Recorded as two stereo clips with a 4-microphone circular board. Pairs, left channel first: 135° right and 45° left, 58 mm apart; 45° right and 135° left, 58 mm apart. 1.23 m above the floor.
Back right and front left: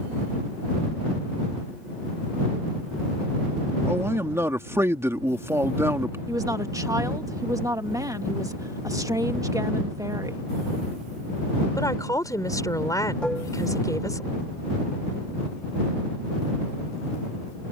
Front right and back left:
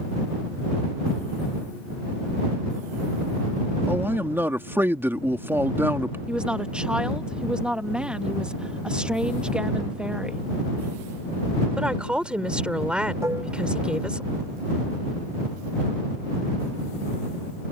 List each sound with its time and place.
3.9 s a man speaking: 90° left
6.3 s a woman speaking: 65° left
11.8 s a woman speaking: 150° right
13.2 s dishes clattering: 155° left